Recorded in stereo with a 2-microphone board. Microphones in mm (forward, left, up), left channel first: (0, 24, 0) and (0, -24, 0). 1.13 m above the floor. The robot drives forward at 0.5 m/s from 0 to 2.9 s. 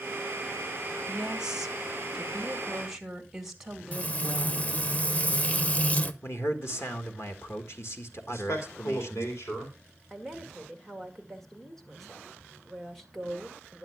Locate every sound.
1.1 s a woman speaking: 15° right (ahead or behind), 1.1 m; by 4.7 s 10° right (ahead or behind), 1.9 m
3.9 s frying: 25° left (ahead or behind), 0.7 m
6.2 s a man speaking: 65° left (ahead or behind), 1.6 m
8.3 s a man speaking: 75° left (ahead or behind), 3.5 m
10.1 s a woman speaking: 10° left (ahead or behind), 1.8 m